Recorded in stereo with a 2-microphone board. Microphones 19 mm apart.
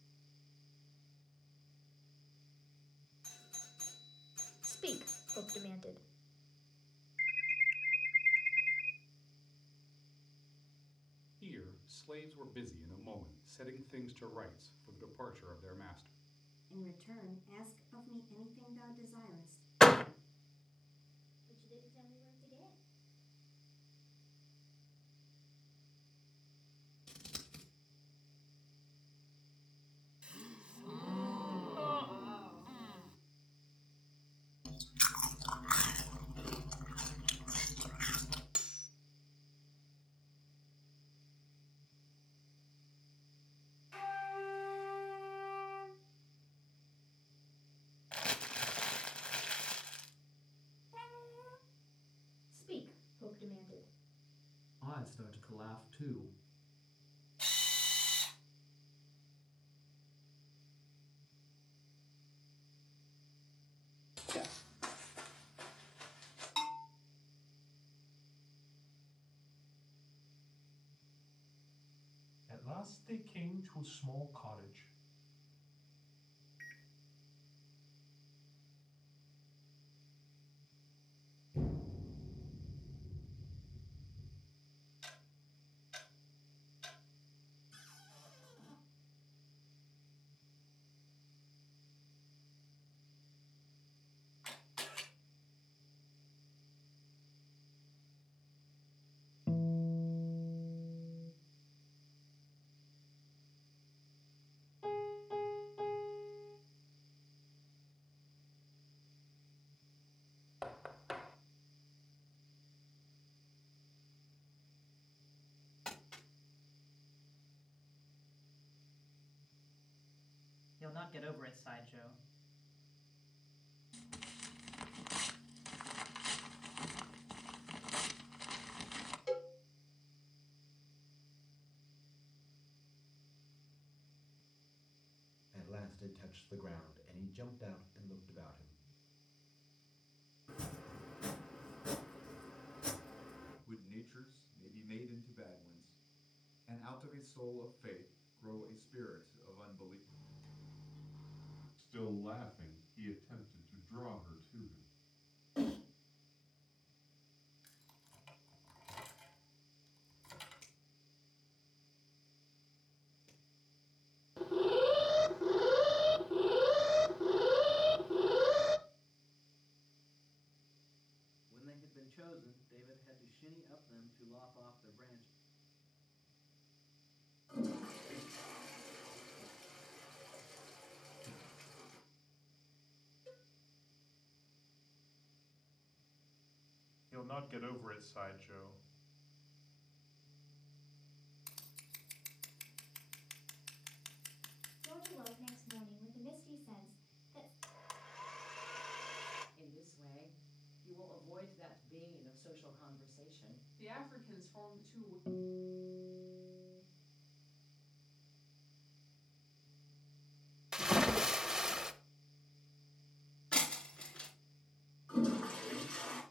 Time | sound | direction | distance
3.2 | a doorbell | 30° left (ahead or behind) | 6 m
4.7 | a woman speaking | 5° right (ahead or behind) | 1.2 m
7.2 | an alarm | 25° left (ahead or behind) | 0.6 m
11.4 | a man speaking | 20° left (ahead or behind) | 1.6 m
16.7 | a woman speaking | 55° left (ahead or behind) | 5.5 m
19.8 | a door slam | 25° left (ahead or behind) | 0.7 m
21.5 | a woman speaking | 40° left (ahead or behind) | 5 m
27.1 | scissors | 40° left (ahead or behind) | 1.6 m
30.2 | a gasp | 70° right (ahead or behind) | 0.7 m
34.6 | chewing | 65° left (ahead or behind) | 0.6 m
38.5 | cutlery clinking | 50° right (ahead or behind) | 0.7 m
43.9 | a flute | 25° left (ahead or behind) | 1.6 m
48.1 | crumpling | 70° left (ahead or behind) | 0.8 m
50.9 | a cat meowing | 10° left (ahead or behind) | 1.7 m
52.5 | a woman speaking | 25° left (ahead or behind) | 4.5 m
54.8 | a man speaking | 20° left (ahead or behind) | 3.5 m
57.4 | a drill | 75° left (ahead or behind) | 3.5 m
64.2 | footsteps | 30° right (ahead or behind) | 0.5 m
66.6 | a bell | 45° left (ahead or behind) | 2.5 m
72.5 | a man speaking | 25° left (ahead or behind) | 7.5 m
76.6 | a microwave | 5° left (ahead or behind) | 0.8 m
81.5 | an explosion | 15° left (ahead or behind) | 5 m
85.0 | ticking | 30° left (ahead or behind) | 2 m
87.7 | a cupboard door | 30° left (ahead or behind) | 4.5 m
94.4 | a camera shutter | 20° left (ahead or behind) | 4 m
99.5 | a guitar | 75° left (ahead or behind) | 0.7 m
104.8 | a piano | 40° left (ahead or behind) | 7 m
110.6 | knocking | 5° right (ahead or behind) | 0.7 m
115.8 | crumpling | 45° left (ahead or behind) | 7 m
120.8 | a man speaking | 65° left (ahead or behind) | 3 m
123.9 | tearing paper | 5° left (ahead or behind) | 0.6 m
129.3 | a cowbell | 5° right (ahead or behind) | 1.4 m
135.5 | a man speaking | 5° left (ahead or behind) | 1.5 m
140.5 | chopping | 50° left (ahead or behind) | 3 m
143.7 | a man speaking | 20° left (ahead or behind) | 3 m
150.1 | a microwave | 15° left (ahead or behind) | 2.5 m
151.8 | a man speaking | 50° left (ahead or behind) | 3 m
155.6 | a whoosh | 30° left (ahead or behind) | 1.9 m
157.6 | keys jangling | 10° left (ahead or behind) | 1.7 m
160.6 | a finger snap | 50° left (ahead or behind) | 4.5 m
164.4 | an alarm | centre (ahead or behind) | 0.5 m
171.5 | a man speaking | 55° left (ahead or behind) | 3.5 m
177.5 | a toilet flushing | 20° left (ahead or behind) | 3 m
183.2 | a cowbell | 40° left (ahead or behind) | 5.5 m
187.1 | a man speaking | 40° left (ahead or behind) | 1.9 m
191.5 | scissors | 25° left (ahead or behind) | 1.1 m
194.8 | a woman speaking | 35° left (ahead or behind) | 4 m
197.6 | a blender | 30° left (ahead or behind) | 0.9 m
199.6 | a woman speaking | 55° left (ahead or behind) | 2.5 m
203.8 | a woman speaking | 25° left (ahead or behind) | 2.5 m
205.3 | a guitar | 25° left (ahead or behind) | 1.3 m
210.7 | a splash | 25° right (ahead or behind) | 0.8 m
213.5 | breaking glass | 65° left (ahead or behind) | 2.5 m
215.1 | a toilet flushing | 75° left (ahead or behind) | 2.5 m